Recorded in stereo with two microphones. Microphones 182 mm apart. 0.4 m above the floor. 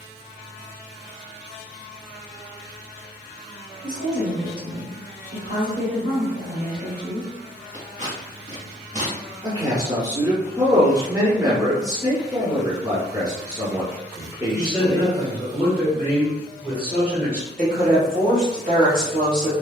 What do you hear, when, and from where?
3.8 s a woman speaking: 55° right (ahead or behind), 1.8 m
7.7 s scissors: 40° right (ahead or behind), 1.4 m
9.4 s a man speaking: 20° right (ahead or behind), 0.8 m
14.5 s a man speaking: 5° right (ahead or behind), 1.8 m
17.6 s a woman speaking: 60° right (ahead or behind), 1.5 m